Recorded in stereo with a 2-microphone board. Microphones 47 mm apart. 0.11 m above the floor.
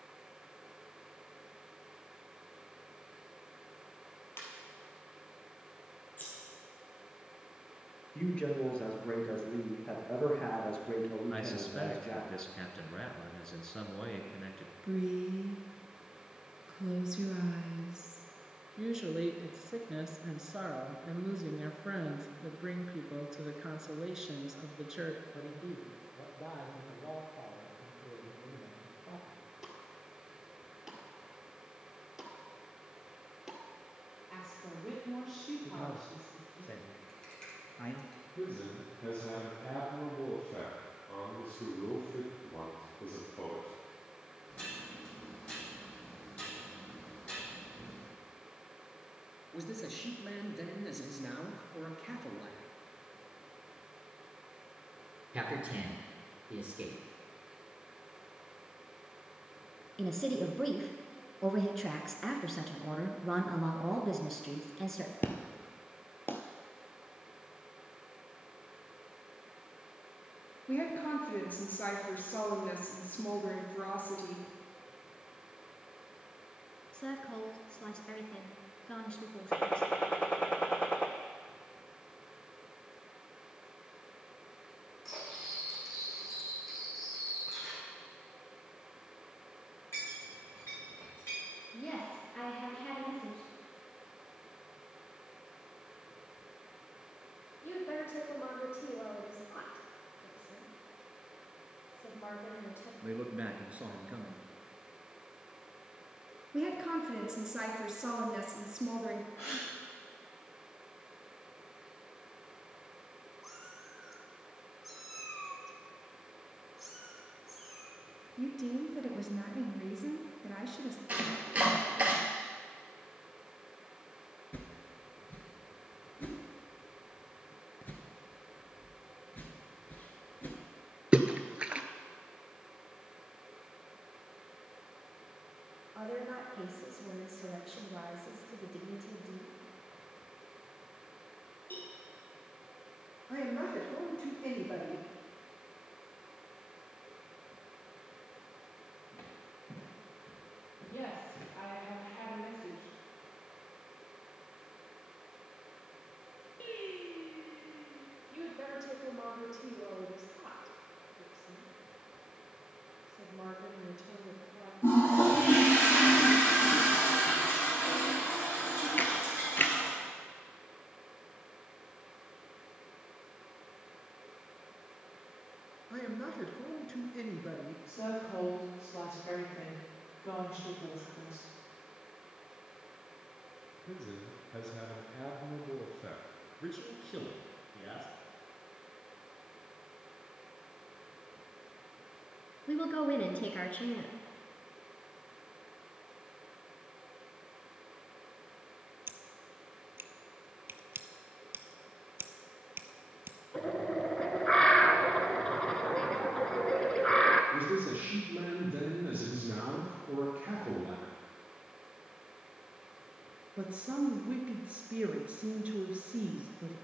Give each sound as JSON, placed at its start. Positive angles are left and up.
{"t": 4.4, "sound": "a ringtone", "side_deg": 60, "distance_m": 2.5}
{"t": 6.2, "sound": "scissors", "side_deg": 40, "distance_m": 3.5}
{"t": 8.2, "sound": "a man speaking", "side_deg": 25, "distance_m": 1.8}
{"t": 11.3, "sound": "a man speaking", "side_deg": 10, "distance_m": 1.1}
{"t": 14.8, "sound": "a woman speaking", "side_deg": -15, "distance_m": 1.3}
{"t": 18.8, "sound": "a woman speaking", "side_deg": -10, "distance_m": 1.1}
{"t": 25.3, "sound": "a man speaking", "side_deg": 50, "distance_m": 2.5}
{"t": 29.6, "sound": "a pop", "side_deg": -5, "distance_m": 1.6}
{"t": 34.3, "sound": "a woman speaking", "side_deg": 5, "distance_m": 1.9}
{"t": 35.6, "sound": "a man speaking", "side_deg": 40, "distance_m": 1.4}
{"t": 37.0, "sound": "a rattle", "side_deg": 15, "distance_m": 3.0}
{"t": 38.4, "sound": "a man speaking", "side_deg": 35, "distance_m": 2.5}
{"t": 44.5, "sound": "ticking", "side_deg": 30, "distance_m": 4.0}
{"t": 49.5, "sound": "a man speaking", "side_deg": 0, "distance_m": 1.6}
{"t": 55.3, "sound": "a man speaking", "side_deg": -20, "distance_m": 1.7}
{"t": 60.0, "sound": "a woman speaking", "side_deg": 5, "distance_m": 1.2}
{"t": 65.2, "sound": "an explosion", "side_deg": 50, "distance_m": 0.8}
{"t": 70.7, "sound": "a woman speaking", "side_deg": 40, "distance_m": 1.9}
{"t": 76.9, "sound": "a woman speaking", "side_deg": 20, "distance_m": 1.1}
{"t": 79.5, "sound": "a gunshot", "side_deg": 25, "distance_m": 1.0}
{"t": 85.0, "sound": "cutlery clinking", "side_deg": 5, "distance_m": 4.0}
{"t": 89.9, "sound": "a clink", "side_deg": 70, "distance_m": 5.5}
{"t": 91.7, "sound": "a woman speaking", "side_deg": 20, "distance_m": 2.5}
{"t": 97.6, "sound": "a woman speaking", "side_deg": 55, "distance_m": 3.5}
{"t": 103.0, "sound": "a man speaking", "side_deg": -30, "distance_m": 1.2}
{"t": 106.5, "sound": "a woman speaking", "side_deg": -15, "distance_m": 1.5}
{"t": 109.4, "sound": "a gasp", "side_deg": 75, "distance_m": 4.5}
{"t": 113.4, "sound": "a cat meowing", "side_deg": 0, "distance_m": 2.5}
{"t": 118.4, "sound": "a woman speaking", "side_deg": 0, "distance_m": 1.7}
{"t": 121.1, "sound": "chopping", "side_deg": -30, "distance_m": 2.0}
{"t": 124.5, "sound": "a whoosh", "side_deg": 40, "distance_m": 1.2}
{"t": 131.1, "sound": "a splash", "side_deg": -25, "distance_m": 0.7}
{"t": 135.9, "sound": "a woman speaking", "side_deg": -5, "distance_m": 3.0}
{"t": 141.7, "sound": "a cowbell", "side_deg": 50, "distance_m": 2.5}
{"t": 143.3, "sound": "a man speaking", "side_deg": 25, "distance_m": 5.0}
{"t": 149.1, "sound": "footsteps", "side_deg": 55, "distance_m": 4.0}
{"t": 150.8, "sound": "a woman speaking", "side_deg": 60, "distance_m": 4.0}
{"t": 156.6, "sound": "singing", "side_deg": 35, "distance_m": 2.0}
{"t": 158.3, "sound": "a woman speaking", "side_deg": -10, "distance_m": 2.5}
{"t": 164.8, "sound": "a toilet flushing", "side_deg": 65, "distance_m": 3.5}
{"t": 169.0, "sound": "a camera shutter", "side_deg": 45, "distance_m": 1.0}
{"t": 175.9, "sound": "a man speaking", "side_deg": 10, "distance_m": 1.3}
{"t": 177.9, "sound": "a woman speaking", "side_deg": 75, "distance_m": 5.0}
{"t": 183.9, "sound": "a man speaking", "side_deg": 10, "distance_m": 1.3}
{"t": 186.6, "sound": "a man speaking", "side_deg": 5, "distance_m": 1.7}
{"t": 192.7, "sound": "a woman speaking", "side_deg": 30, "distance_m": 1.2}
{"t": 199.1, "sound": "scissors", "side_deg": -60, "distance_m": 0.5}
{"t": 203.5, "sound": "a bird", "side_deg": 15, "distance_m": 0.9}
{"t": 207.5, "sound": "a man speaking", "side_deg": -35, "distance_m": 2.5}
{"t": 213.6, "sound": "a woman speaking", "side_deg": -30, "distance_m": 1.5}